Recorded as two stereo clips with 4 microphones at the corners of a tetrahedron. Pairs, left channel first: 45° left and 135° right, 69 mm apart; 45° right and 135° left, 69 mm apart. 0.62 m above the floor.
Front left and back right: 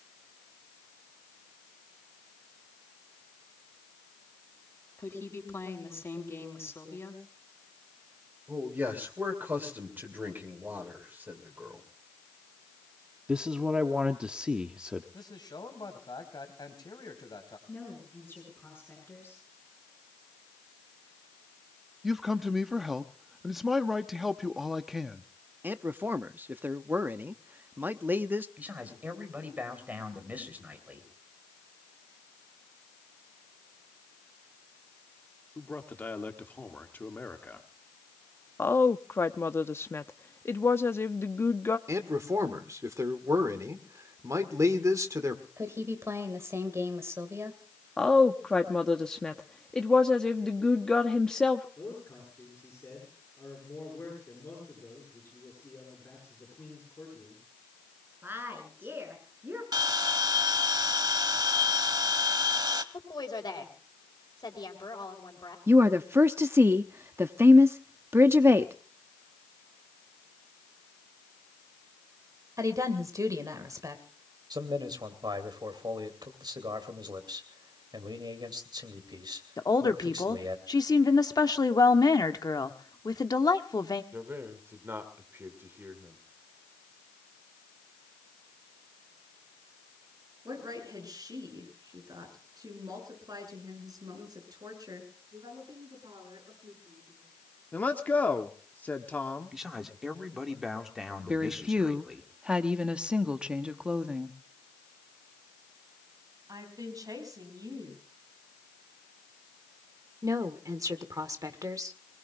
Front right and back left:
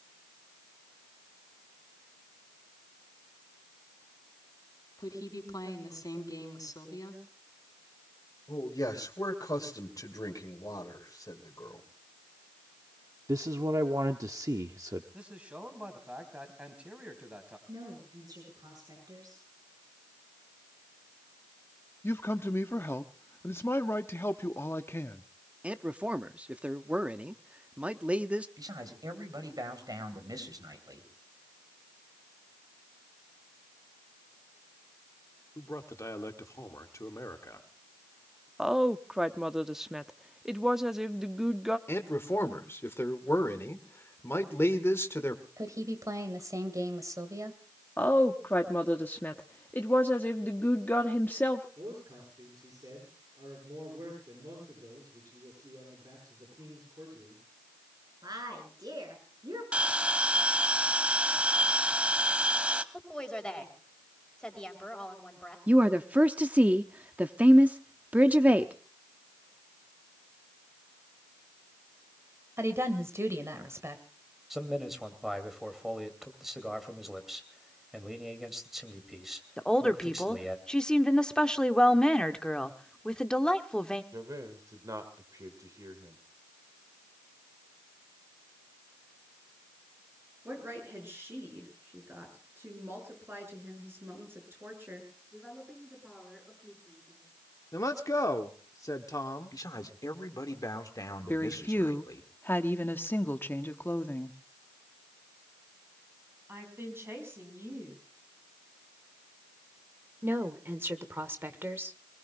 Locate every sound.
5.0 s a woman speaking: 10° right, 4.5 m
8.5 s a man speaking: 75° right, 2.5 m
13.3 s a man speaking: 150° left, 0.8 m
15.1 s a man speaking: 65° left, 3.5 m
17.7 s a woman speaking: 105° left, 9 m
22.0 s a man speaking: 50° right, 0.7 m
25.6 s a man speaking: 170° right, 0.6 m
28.6 s a man speaking: 155° left, 3.5 m
35.5 s a man speaking: 15° right, 1.9 m
38.6 s a woman speaking: 55° left, 0.6 m
41.9 s a man speaking: 95° right, 1.7 m
45.6 s a woman speaking: 175° left, 2 m
48.0 s a woman speaking: 25° right, 1.0 m
51.8 s a man speaking: 100° left, 9.5 m
58.2 s a woman speaking: 160° left, 7 m
59.7 s a bell: 155° right, 0.9 m
62.9 s a woman speaking: 30° left, 3.5 m
65.7 s a woman speaking: 170° right, 0.7 m
72.6 s a woman speaking: 175° right, 2 m
74.5 s a man speaking: 140° right, 3 m
79.6 s a woman speaking: 35° left, 1.2 m
84.1 s a man speaking: 165° left, 2 m
90.5 s a woman speaking: 165° right, 7.5 m
95.3 s a woman speaking: 140° right, 9 m
97.7 s a man speaking: 20° right, 1.1 m
99.5 s a man speaking: 50° right, 2.0 m
101.3 s a woman speaking: 70° right, 1.1 m
106.5 s a woman speaking: 170° right, 5 m
110.2 s a woman speaking: 170° right, 1.6 m